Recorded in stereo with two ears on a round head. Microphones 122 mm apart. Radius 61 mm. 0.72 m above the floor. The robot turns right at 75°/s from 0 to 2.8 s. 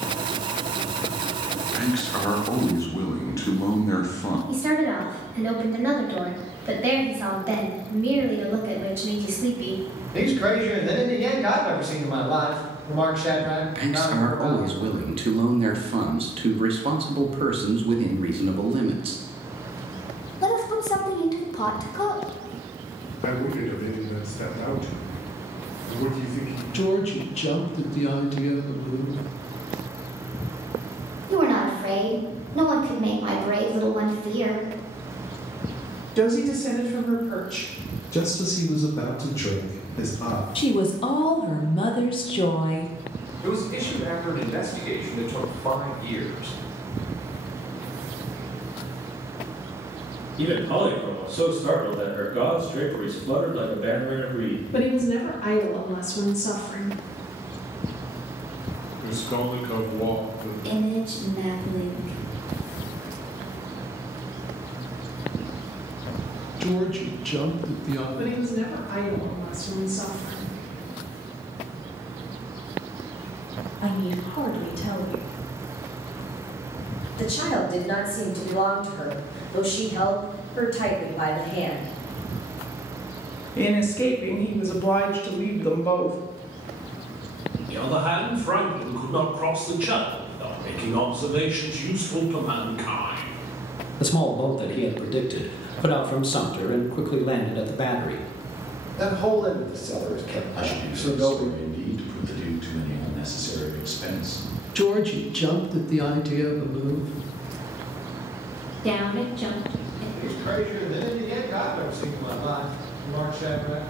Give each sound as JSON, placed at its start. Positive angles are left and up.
{"t": 1.7, "sound": "a man speaking", "side_deg": -5, "distance_m": 0.6}
{"t": 4.5, "sound": "a woman speaking", "side_deg": -15, "distance_m": 1.1}
{"t": 10.1, "sound": "a man speaking", "side_deg": -5, "distance_m": 1.4}
{"t": 13.8, "sound": "a man speaking", "side_deg": -45, "distance_m": 0.5}
{"t": 20.4, "sound": "a woman speaking", "side_deg": 30, "distance_m": 0.6}
{"t": 23.2, "sound": "a man speaking", "side_deg": 50, "distance_m": 0.8}
{"t": 26.7, "sound": "a woman speaking", "side_deg": 50, "distance_m": 0.7}
{"t": 31.3, "sound": "a woman speaking", "side_deg": -35, "distance_m": 1.0}
{"t": 36.2, "sound": "a woman speaking", "side_deg": 5, "distance_m": 1.4}
{"t": 38.1, "sound": "a man speaking", "side_deg": 20, "distance_m": 0.6}
{"t": 40.5, "sound": "a woman speaking", "side_deg": 40, "distance_m": 0.5}
{"t": 43.4, "sound": "a man speaking", "side_deg": 20, "distance_m": 1.9}
{"t": 50.4, "sound": "a man speaking", "side_deg": -45, "distance_m": 1.6}
{"t": 54.7, "sound": "a woman speaking", "side_deg": 55, "distance_m": 1.1}
{"t": 59.0, "sound": "a man speaking", "side_deg": 25, "distance_m": 0.7}
{"t": 60.6, "sound": "a woman speaking", "side_deg": -40, "distance_m": 0.7}
{"t": 66.6, "sound": "a woman speaking", "side_deg": 5, "distance_m": 0.5}
{"t": 68.2, "sound": "a woman speaking", "side_deg": -5, "distance_m": 1.0}
{"t": 73.8, "sound": "a woman speaking", "side_deg": 45, "distance_m": 1.0}
{"t": 77.2, "sound": "a woman speaking", "side_deg": 40, "distance_m": 1.5}
{"t": 83.6, "sound": "a woman speaking", "side_deg": 15, "distance_m": 0.6}
{"t": 87.7, "sound": "a man speaking", "side_deg": -10, "distance_m": 1.3}
{"t": 94.0, "sound": "a man speaking", "side_deg": 35, "distance_m": 0.5}
{"t": 99.0, "sound": "a man speaking", "side_deg": 0, "distance_m": 1.3}
{"t": 100.5, "sound": "a man speaking", "side_deg": 5, "distance_m": 1.9}
{"t": 104.8, "sound": "a woman speaking", "side_deg": 5, "distance_m": 0.7}
{"t": 108.8, "sound": "a woman speaking", "side_deg": 0, "distance_m": 0.8}
{"t": 110.2, "sound": "a man speaking", "side_deg": -45, "distance_m": 2.0}